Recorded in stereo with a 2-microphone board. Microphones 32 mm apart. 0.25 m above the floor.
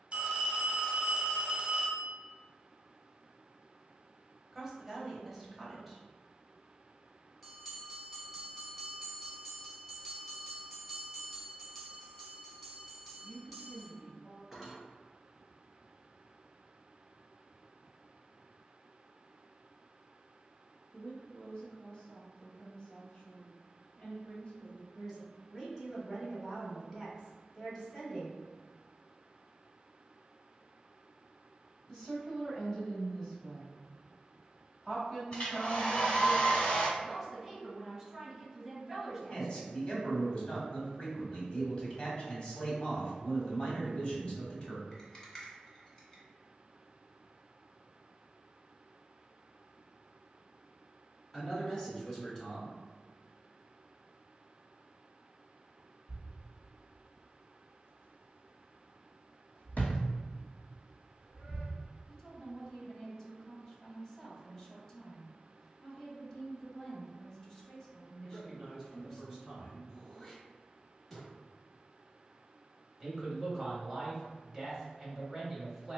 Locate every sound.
0.1 s a phone ringing: 35° right (ahead or behind), 1.1 m
4.5 s a woman speaking: 5° right (ahead or behind), 0.9 m
7.4 s a bell: 5° left (ahead or behind), 1.8 m
13.2 s a woman speaking: 15° left (ahead or behind), 1.7 m
14.5 s cutlery clinking: centre (ahead or behind), 1.6 m
20.9 s a woman speaking: 30° left (ahead or behind), 1.0 m
24.9 s a woman speaking: 5° left (ahead or behind), 1.4 m
31.9 s a woman speaking: 20° left (ahead or behind), 1.4 m
35.3 s a hair dryer: 45° left (ahead or behind), 1.4 m
37.0 s a woman speaking: 10° right (ahead or behind), 1.8 m
39.3 s a man speaking: 35° left (ahead or behind), 1.2 m
44.9 s a rattle: 20° left (ahead or behind), 1.0 m
51.3 s a man speaking: 20° left (ahead or behind), 1.9 m
56.1 s a thud: 65° left (ahead or behind), 0.9 m
62.1 s a woman speaking: 20° left (ahead or behind), 1.0 m
68.2 s a man speaking: 15° left (ahead or behind), 1.9 m
69.9 s throat clearing: 10° left (ahead or behind), 0.9 m
73.0 s a man speaking: 5° right (ahead or behind), 1.1 m